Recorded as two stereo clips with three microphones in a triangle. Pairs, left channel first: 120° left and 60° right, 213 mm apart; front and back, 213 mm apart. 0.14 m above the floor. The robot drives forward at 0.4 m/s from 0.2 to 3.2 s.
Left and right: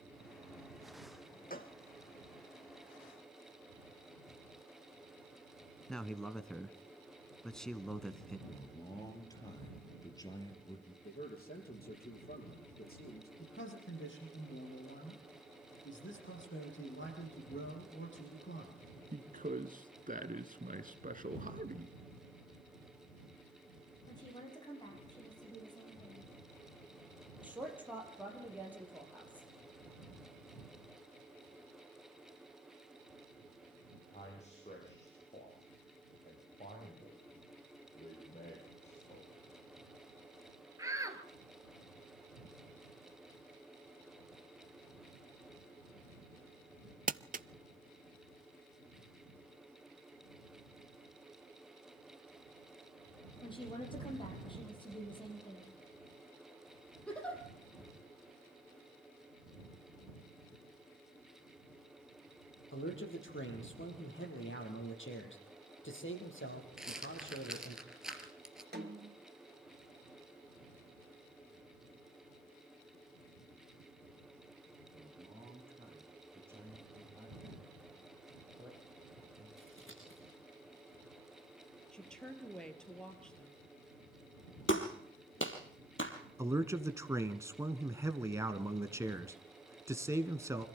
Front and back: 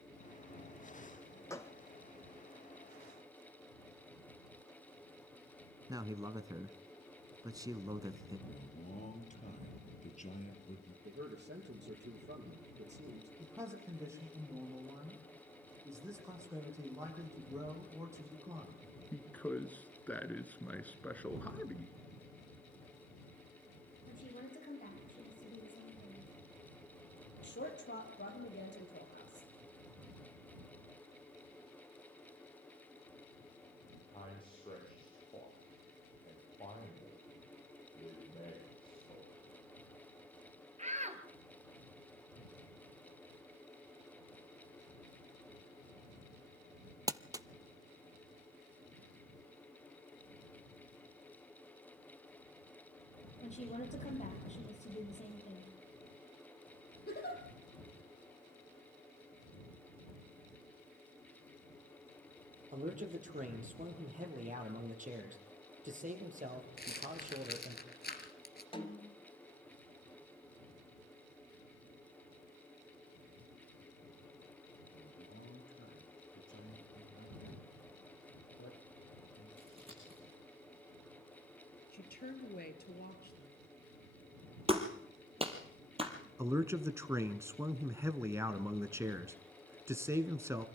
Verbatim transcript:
Now he loveth her, but she loatheth him. For a long time, the giant wouldn't. They heard a sentence or two from him, it seems. The present condition a normal one? Is this prosperity likely to grow or to decline? Because that is my special hobby. When she wanted to come back, she was to be the same thing. A short trot brought him again to the toll house. I stretched taut and finally with man spoke. Ah! When she wanted to come back, she was to do the same thing. A lurch of the train swung him heavily out among the chairs. To save himself, he caught a shoulder and... What? She turned away to watch them. A lurch of the train swung him heavily out among the chairs. To save himself,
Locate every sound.
1.5 s a gunshot: 75° left, 1.2 m; by 1.7 s 80° left, 1.1 m
5.9 s a man speaking: 160° right, 1.0 m
8.5 s a man speaking: 50° left, 3.5 m
11.0 s a man speaking: 155° left, 4 m
13.4 s a man speaking: 105° left, 6.5 m
19.1 s a man speaking: 80° right, 1.7 m
24.1 s a woman speaking: 50° left, 9 m
27.4 s a woman speaking: 20° left, 5 m
34.1 s a man speaking: 65° left, 6 m
40.8 s a shout: 135° right, 2.5 m
47.1 s crumpling: 110° right, 0.5 m
53.4 s a woman speaking: 55° left, 5.5 m
57.1 s a giggle: 35° left, 5 m
62.7 s a man speaking: 130° left, 4 m
66.8 s a rattle: 25° left, 2.5 m
68.7 s a snare drum: 55° right, 2 m
74.9 s a man speaking: 20° left, 8 m
79.6 s scissors: 120° left, 9 m
81.9 s a woman speaking: 35° left, 2.5 m
84.7 s a clap: 120° left, 3 m
86.4 s a man speaking: 120° right, 1.2 m